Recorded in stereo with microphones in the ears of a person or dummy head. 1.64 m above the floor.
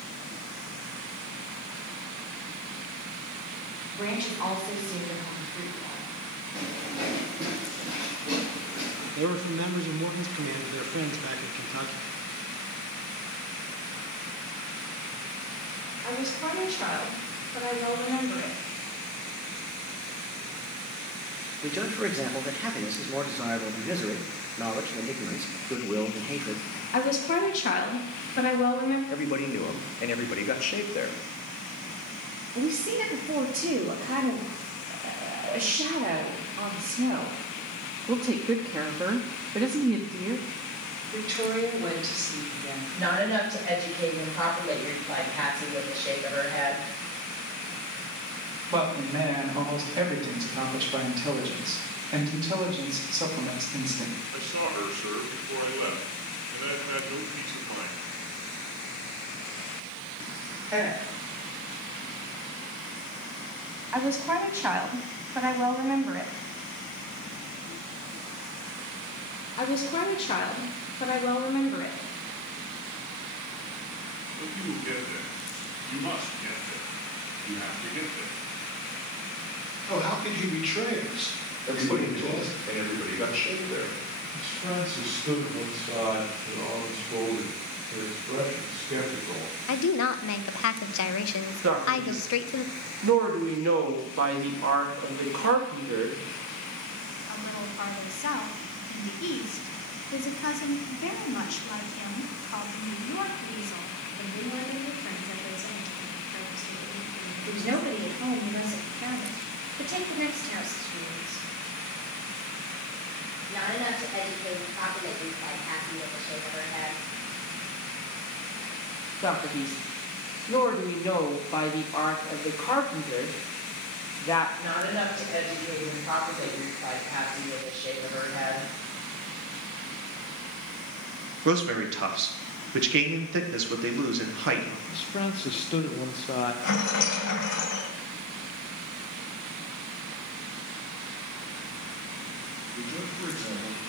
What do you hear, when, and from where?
3.9 s a woman speaking: 10° right (ahead or behind), 5 m
6.5 s footsteps: 20° right (ahead or behind), 4 m
9.2 s a man speaking: 75° right (ahead or behind), 1.1 m
16.0 s a woman speaking: centre (ahead or behind), 4.5 m
21.6 s a man speaking: 5° right (ahead or behind), 1.2 m
26.9 s a woman speaking: 50° left (ahead or behind), 1.5 m
29.1 s a man speaking: 50° left (ahead or behind), 0.8 m
32.5 s a woman speaking: 40° right (ahead or behind), 1.0 m
38.1 s a woman speaking: 20° right (ahead or behind), 0.7 m
41.1 s a woman speaking: 20° right (ahead or behind), 5.5 m
43.0 s a woman speaking: 15° right (ahead or behind), 6 m
48.7 s a man speaking: 20° right (ahead or behind), 3.5 m
54.3 s a man speaking: 85° right, 1.6 m
60.6 s a man speaking: 10° right (ahead or behind), 2.5 m
63.9 s a woman speaking: 10° right (ahead or behind), 1.2 m
69.6 s a woman speaking: 30° left (ahead or behind), 1.1 m
74.4 s a man speaking: 35° right (ahead or behind), 4 m
79.9 s a man speaking: centre (ahead or behind), 3.5 m
81.7 s a man speaking: 5° right (ahead or behind), 5.5 m
84.3 s a man speaking: 35° right (ahead or behind), 5.5 m
89.7 s a woman speaking: 80° left, 0.7 m
91.6 s a man speaking: 80° right, 1.5 m
97.3 s a woman speaking: 85° left, 1.2 m
104.2 s a woman speaking: 75° left (ahead or behind), 1.8 m
107.4 s a woman speaking: 50° right (ahead or behind), 2.5 m
113.5 s a woman speaking: 15° right (ahead or behind), 3.5 m
119.2 s a man speaking: 25° left (ahead or behind), 1.5 m
124.6 s a woman speaking: 25° right (ahead or behind), 4.5 m
131.4 s a man speaking: 60° right (ahead or behind), 1.3 m
134.9 s a man speaking: 30° left (ahead or behind), 0.6 m
136.6 s a rattle: 85° left, 2 m
142.7 s a man speaking: 15° right (ahead or behind), 3 m